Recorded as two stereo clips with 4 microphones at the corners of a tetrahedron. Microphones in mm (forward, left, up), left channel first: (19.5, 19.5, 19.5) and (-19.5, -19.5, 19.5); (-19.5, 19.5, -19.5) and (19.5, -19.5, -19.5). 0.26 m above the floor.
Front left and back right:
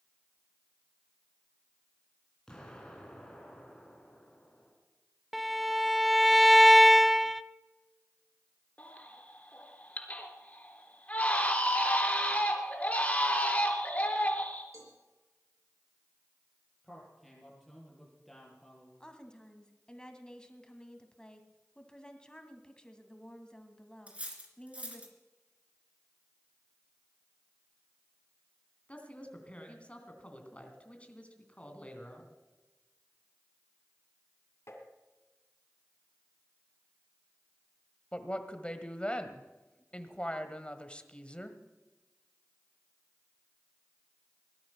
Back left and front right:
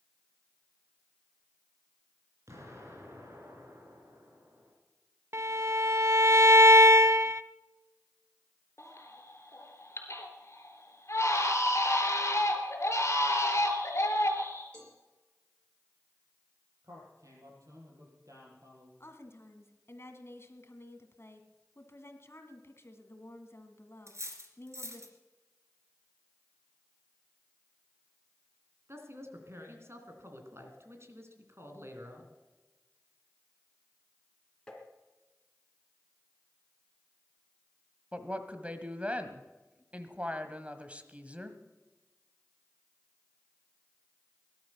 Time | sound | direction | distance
2.5 | an explosion | 35° right | 4 m
5.3 | a violin | 50° right | 0.6 m
8.8 | a baby crying | 105° left | 3 m
14.7 | a cowbell | 150° right | 5.5 m
16.8 | a man speaking | 45° right | 8 m
19.0 | a woman speaking | 115° left | 2 m
24.1 | cutlery clinking | 70° right | 2.5 m
28.9 | a woman speaking | 20° right | 3 m
34.7 | tapping | 60° left | 3 m
38.1 | a woman speaking | 5° right | 1.4 m